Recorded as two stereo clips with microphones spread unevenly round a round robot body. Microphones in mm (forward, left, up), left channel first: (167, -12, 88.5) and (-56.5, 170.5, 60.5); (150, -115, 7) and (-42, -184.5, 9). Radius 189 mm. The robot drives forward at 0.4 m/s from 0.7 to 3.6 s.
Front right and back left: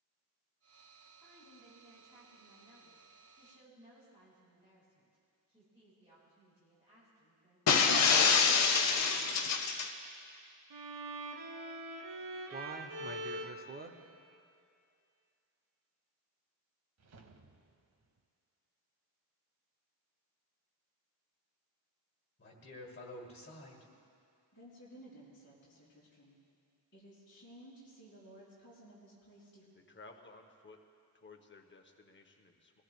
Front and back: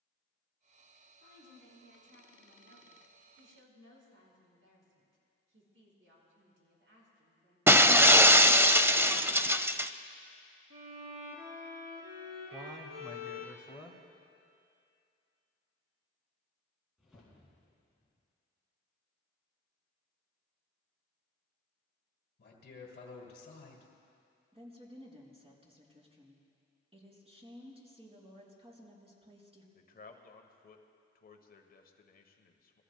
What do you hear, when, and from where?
1.2 s a woman speaking: 135° right, 3.5 m; by 7.6 s 145° right, 4 m
7.7 s breaking glass: 80° right, 0.6 m
10.7 s a violin: 145° left, 1.2 m
12.5 s a man speaking: 120° left, 1.0 m
17.0 s a whoosh: 110° left, 1.0 m
22.4 s a man speaking: 5° left, 1.8 m
24.5 s a woman speaking: 100° right, 4 m
29.8 s a man speaking: straight ahead, 1.2 m